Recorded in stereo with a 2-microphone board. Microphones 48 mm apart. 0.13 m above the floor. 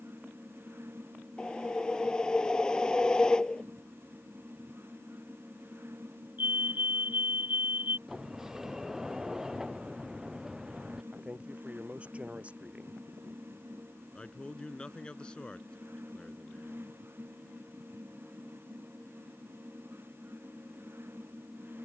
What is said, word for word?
Thank you for your most generous greeting. I told you nothing of the sort, declared the man.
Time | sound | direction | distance
1.4 | a whoosh | 20° left (ahead or behind) | ?
6.4 | a fire alarm | 40° right (ahead or behind) | ?
8.1 | a sliding door | 10° right (ahead or behind) | ?
11.1 | a man speaking | 25° right (ahead or behind) | ?
14.2 | a man speaking | 20° left (ahead or behind) | ?